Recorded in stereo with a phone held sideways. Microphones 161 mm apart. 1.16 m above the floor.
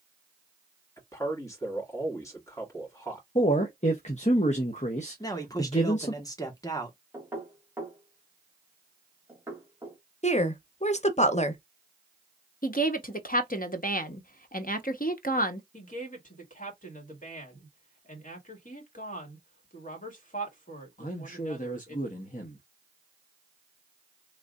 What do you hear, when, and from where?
1.0 s a man speaking: 20° left (ahead or behind), 2 m
3.4 s a man speaking: 45° left (ahead or behind), 0.7 m
5.2 s a man speaking: 20° left (ahead or behind), 1.2 m
7.1 s knocking: 15° right (ahead or behind), 1.9 m
10.2 s a woman speaking: 45° left (ahead or behind), 0.8 m
12.6 s a woman speaking: 60° left (ahead or behind), 0.9 m
15.7 s a woman speaking: 55° left (ahead or behind), 2 m
21.0 s a man speaking: 55° left (ahead or behind), 0.7 m